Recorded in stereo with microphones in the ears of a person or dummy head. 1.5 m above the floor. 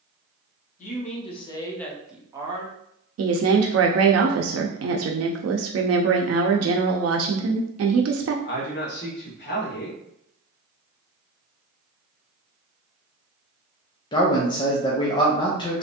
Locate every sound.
0.8 s a man speaking: 45° left (ahead or behind), 1.5 m; by 2.7 s 40° right (ahead or behind), 1.0 m
3.2 s a woman speaking: 75° right (ahead or behind), 0.5 m
8.4 s a man speaking: 65° left (ahead or behind), 1.2 m
14.1 s a man speaking: 25° left (ahead or behind), 0.6 m